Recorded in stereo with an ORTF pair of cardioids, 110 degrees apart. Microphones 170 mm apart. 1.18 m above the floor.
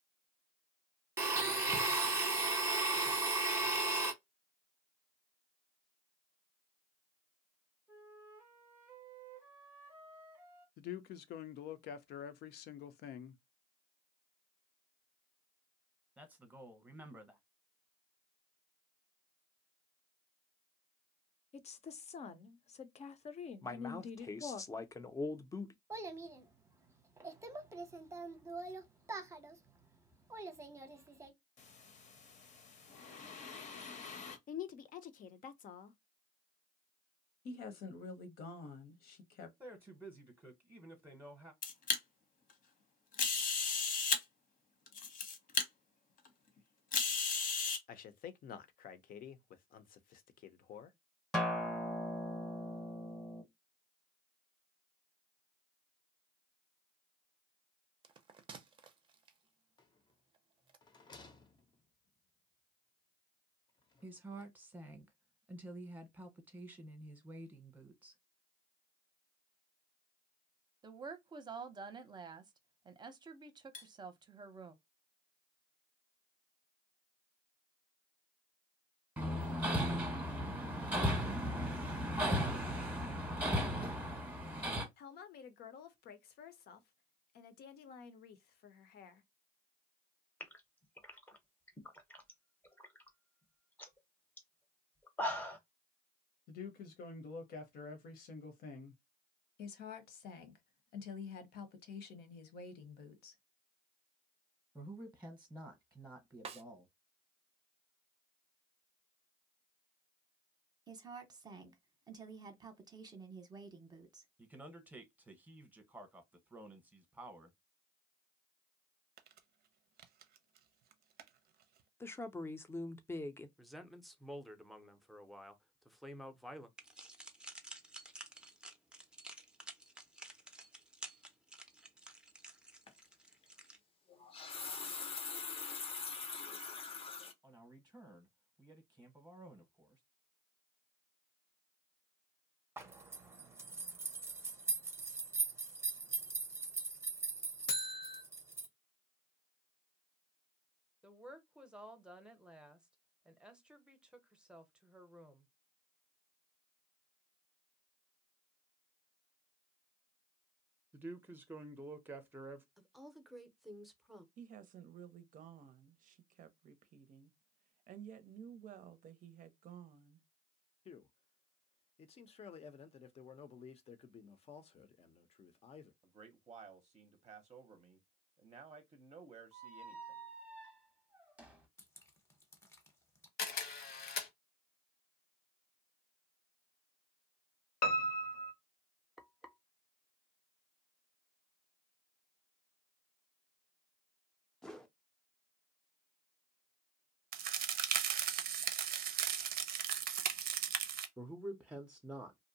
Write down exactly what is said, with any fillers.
The Duke is going to look after every single thing. That's the goal. Remember that. It's the sun, said Catherine. My mouth tastes like an old boot. Hola, miren. Estamos presentando a los pájaros. Hola, señores. They need to be educated, that's all. He hasn't really gone. She kept... They're too busy to cook, even if they know how... I should think not, cried Katie, with unsophisticated horror. His heart sank until he had palpitation in his wading boots. The work was all done at last, and Esther betook herself to her room. Helma made a girdle of brakes for herself and a dandelion wreath for her hair. The Duke is going to look after every single thing. His heart sank until he had palpitation in his wading boots. For who repents not cannot be absolved. His heart sank until he had palpitation in his wading boots. He can undertake to heave Jakark off the throne and seize power. The shrubberies loomed big, and resentment smoldered among them for a while, to flame out violently. On our return, we had a camp of our own, of course. The work was all done at last, and Esther betook herself to her room. The Duke is going to look after every... Of all the great things promised. He hasn't really gone, she kept repeating, and yet knew well that he had gone. Two. It seems fairly evident that if there were no beliefs, there could be no falsehood, and no truth either. A great while seemed to pass over me, and now I could nowhere see anything. For who repents not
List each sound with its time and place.
1.2 s a blender: 15° right, 0.8 m
7.9 s a flute: 15° right, 0.9 m
10.8 s a man speaking: 70° left, 0.6 m
16.2 s a man speaking: 10° right, 0.9 m
21.5 s a woman speaking: 40° left, 0.6 m
23.6 s a man speaking: 20° left, 0.5 m
25.9 s a child speaking: 15° right, 0.8 m
31.6 s breathing: 45° left, 0.7 m
34.5 s a woman speaking: 50° left, 0.6 m
37.5 s a woman speaking: 65° left, 0.8 m
39.6 s a man speaking: 10° right, 0.8 m
41.6 s a camera shutter: 55° left, 0.8 m
47.9 s a man speaking: 55° left, 0.6 m
51.3 s a guitar: 5° left, 0.8 m
58.0 s a bell: 30° right, 0.5 m
59.8 s a rattle: 25° left, 0.6 m
64.0 s a woman speaking: 10° right, 0.9 m
70.8 s a woman speaking: 25° right, 0.7 m
73.7 s cutlery clinking: 50° left, 0.8 m
79.2 s hammering: 10° right, 0.9 m
85.0 s a woman speaking: 70° left, 0.7 m
90.4 s a gasp: 10° left, 0.7 m
96.5 s a man speaking: 65° left, 0.8 m
99.6 s a woman speaking: 70° left, 0.9 m
104.8 s a man speaking: 10° right, 0.9 m
106.5 s a snare drum: 35° right, 0.5 m
110.9 s a woman speaking: 25° right, 0.8 m
114.4 s a man speaking: 10° right, 0.9 m
119.2 s crumpling: 65° right, 0.6 m
122.0 s a woman speaking: 15° left, 0.5 m
123.6 s a man speaking: straight ahead, 0.6 m
126.8 s keys jangling: 5° right, 0.5 m
132.9 s a running tap: 35° left, 0.6 m
137.4 s a man speaking: 5° right, 0.9 m
142.8 s a zipper: 15° right, 0.6 m
147.7 s a buzzer: 65° left, 0.8 m
151.0 s a woman speaking: 5° right, 0.7 m
160.9 s a man speaking: 10° right, 0.6 m
162.8 s a woman speaking: straight ahead, 0.7 m
164.4 s a woman speaking: 55° right, 0.5 m
170.8 s a man speaking: 35° left, 0.6 m
176.0 s a man speaking: 30° right, 0.6 m
179.5 s a squeak: 10° right, 0.8 m
181.8 s dripping: 15° left, 0.8 m
183.4 s a camera shutter: 65° left, 0.9 m
187.8 s a piano: 65° left, 0.7 m
189.2 s frying: straight ahead, 0.6 m
194.6 s a whoosh: 5° left, 0.5 m
197.3 s a crack: 65° right, 0.5 m
201.2 s a man speaking: 10° right, 0.5 m